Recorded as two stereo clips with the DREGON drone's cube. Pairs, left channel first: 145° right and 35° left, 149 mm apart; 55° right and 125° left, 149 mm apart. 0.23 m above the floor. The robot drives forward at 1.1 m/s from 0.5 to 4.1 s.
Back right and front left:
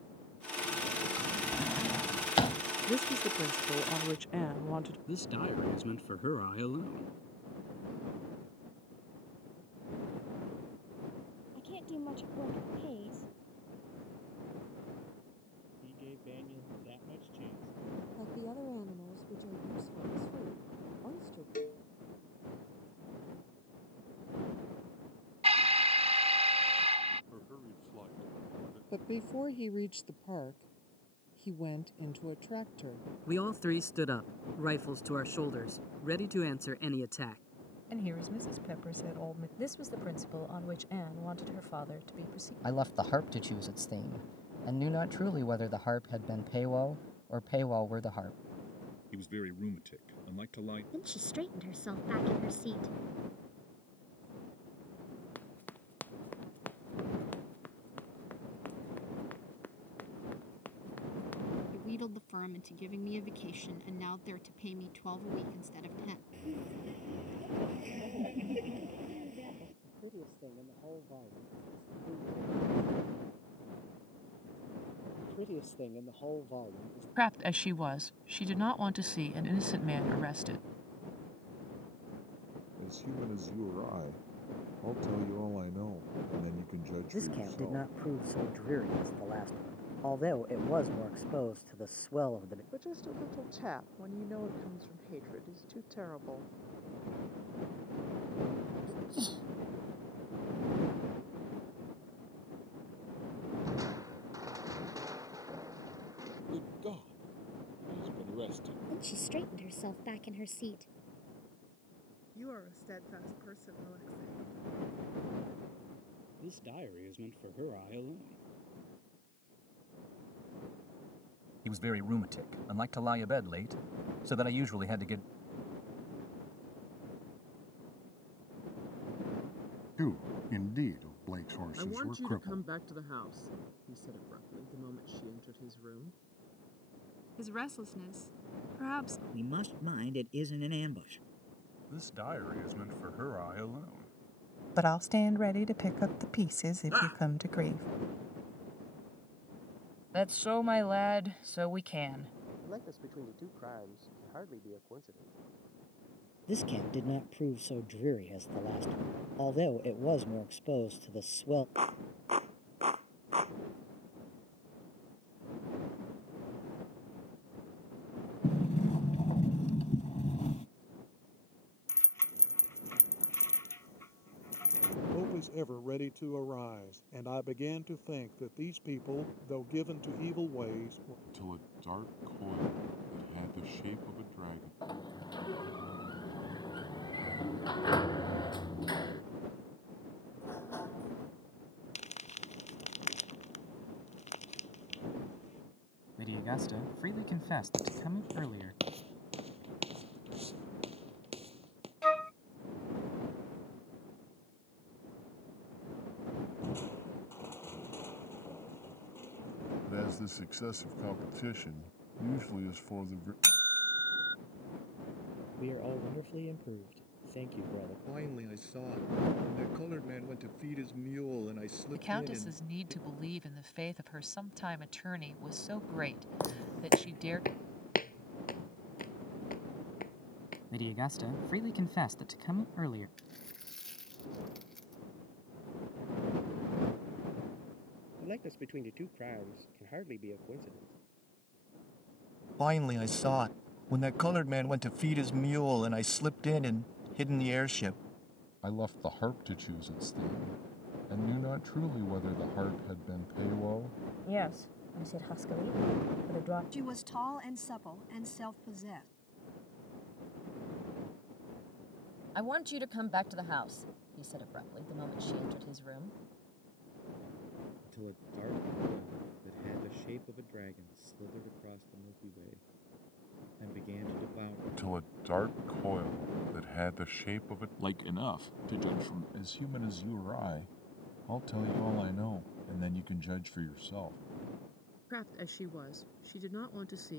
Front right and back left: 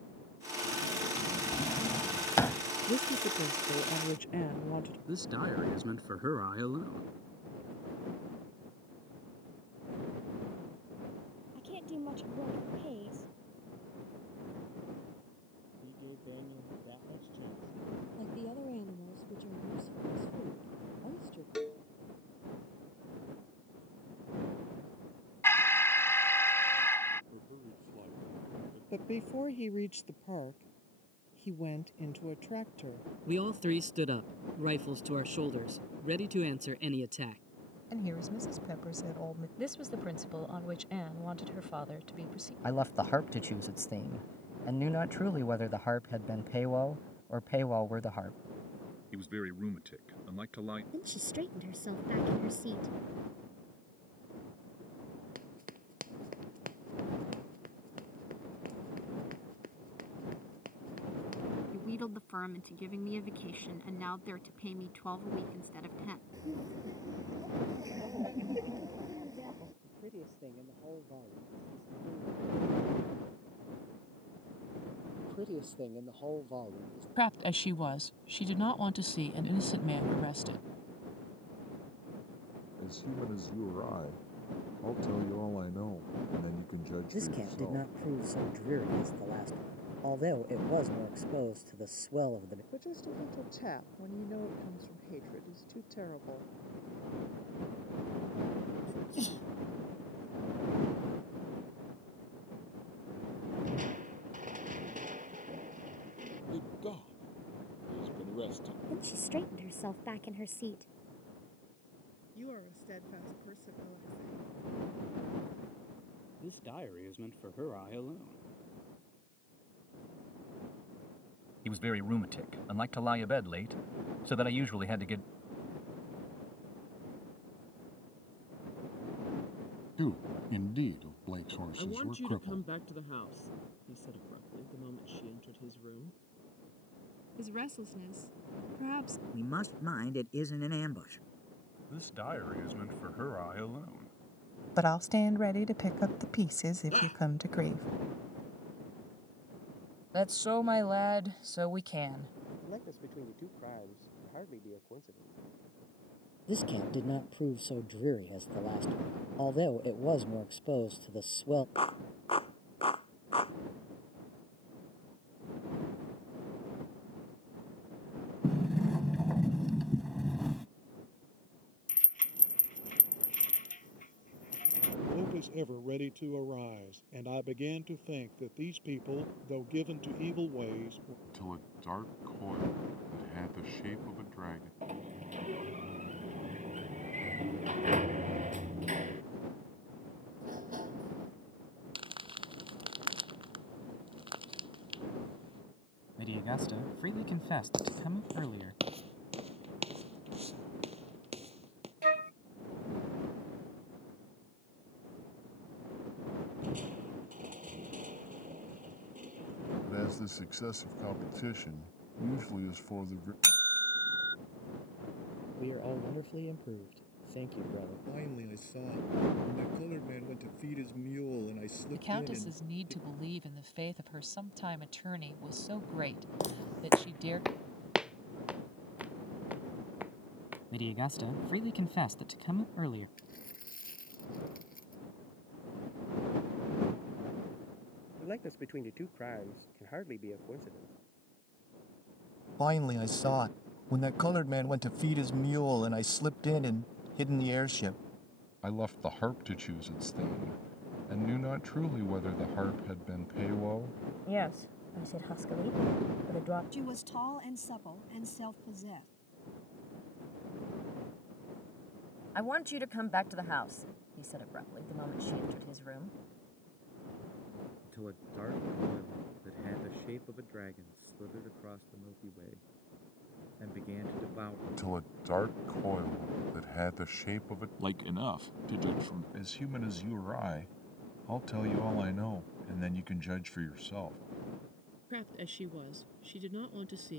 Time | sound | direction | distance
1.2 | a drawer | 25° right | ?
2.9 | a woman speaking | 55° right | ?
5.1 | a man speaking | straight behind | ?
11.6 | a woman speaking | 165° left | ?
15.8 | a man speaking | 65° left | ?
18.2 | a woman speaking | 80° right | ?
21.6 | a cowbell | 150° right | ?
25.4 | an alarm | 10° left | ?
27.3 | a man speaking | 125° left | ?
28.9 | a woman speaking | 95° right | ?
33.3 | a man speaking | 145° left | ?
37.9 | a woman speaking | 85° right | ?
39.6 | a woman speaking | 160° right | ?
42.6 | a man speaking | 115° right | ?
49.1 | a man speaking | 155° right | ?
50.9 | a woman speaking | 120° left | ?
55.4 | running footsteps | 135° left | ?
61.7 | a woman speaking | 135° right | ?
66.3 | laughter | 60° left | ?
69.8 | a man speaking | 90° left | ?
75.2 | a man speaking | 175° left | ?
77.2 | a woman speaking | 45° right | ?
82.8 | a man speaking | 5° right | ?
87.1 | a man speaking | 135° left | ?
92.7 | a woman speaking | 50° right | ?
98.9 | a sneeze | 25° right | ?
103.7 | crushing | 100° left | ?
106.5 | a man speaking | 10° right | ?
108.9 | a woman speaking | 130° right | ?
112.3 | a woman speaking | 75° right | ?
116.4 | a man speaking | 20° left | ?
121.7 | a man speaking | 5° left | ?
130.0 | a man speaking | 85° right | ?
131.8 | a woman speaking | 25° right | ?
137.4 | a woman speaking | 130° left | ?
139.3 | a man speaking | 10° left | ?
141.9 | a man speaking | 5° right | ?
144.8 | a woman speaking | 100° right | ?
146.9 | a shout | 40° right | ?
150.1 | a woman speaking | 105° left | ?
152.6 | a man speaking | 30° right | ?
156.5 | a man speaking | 110° right | ?
161.8 | a clap | 5° right | ?
168.4 | a sliding door | 150° right | ?
171.9 | a rattle | 75° right | ?
175.1 | a man speaking | 145° left | ?
181.2 | a man speaking | 25° left | ?
184.8 | a sliding door | 155° left | ?
190.4 | a sliding door | 140° left | ?
191.9 | crumpling | 175° left | ?
196.2 | a man speaking | 95° right | ?
197.7 | footsteps | 70° left | ?
202.0 | a flute | 130° left | ?
206.6 | crushing | 140° left | ?
209.9 | a man speaking | 95° right | ?
213.4 | a bell | 80° left | ?
215.6 | a man speaking | 105° right | ?
218.1 | a man speaking | 50° right | ?
221.9 | a woman speaking | 120° left | ?
226.4 | footsteps | 70° right | ?
230.7 | a man speaking | 95° right | ?
233.2 | a dropped coin | 60° right | ?
238.2 | a man speaking | 15° left | ?
242.6 | a man speaking | 65° right | ?
248.6 | a man speaking | 135° right | ?
254.2 | a woman speaking | 105° right | ?
256.7 | a woman speaking | 60° right | ?
262.4 | a woman speaking | 5° left | ?
267.8 | a man speaking | 50° left | ?
274.7 | a man speaking | 85° right | ?
277.8 | a man speaking | 170° left | ?
279.3 | a man speaking | 140° right | ?
285.1 | a woman speaking | 150° left | ?